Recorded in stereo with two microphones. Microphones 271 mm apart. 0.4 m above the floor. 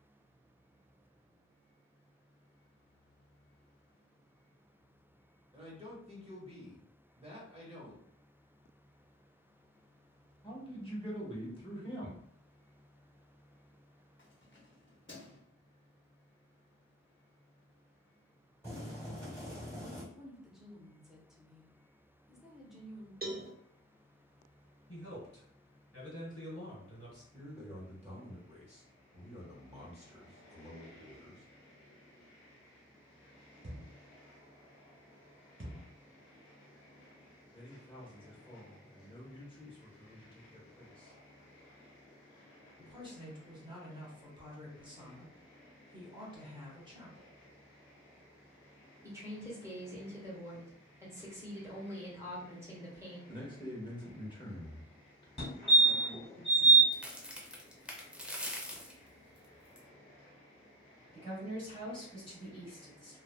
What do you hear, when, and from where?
5.5 s a man speaking: 20° right (ahead or behind), 1.2 m
10.4 s a man speaking: 20° left (ahead or behind), 1.0 m
14.2 s keys jangling: 45° left (ahead or behind), 0.7 m
18.6 s boiling: 10° left (ahead or behind), 1.5 m
20.1 s a woman speaking: centre (ahead or behind), 0.8 m
23.2 s a cowbell: 35° right (ahead or behind), 0.5 m
24.9 s a man speaking: 50° left (ahead or behind), 1.3 m
27.3 s a man speaking: 25° right (ahead or behind), 1.1 m
33.6 s a thud: 45° right (ahead or behind), 0.7 m
37.5 s a man speaking: 20° left (ahead or behind), 0.8 m
42.8 s a man speaking: 15° right (ahead or behind), 1.0 m
49.0 s a woman speaking: 10° right (ahead or behind), 1.2 m
53.3 s a man speaking: 15° left (ahead or behind), 0.9 m
55.4 s a fire alarm: 25° left (ahead or behind), 1.8 m
56.9 s a crack: 5° right (ahead or behind), 0.6 m
61.1 s a woman speaking: 20° left (ahead or behind), 1.6 m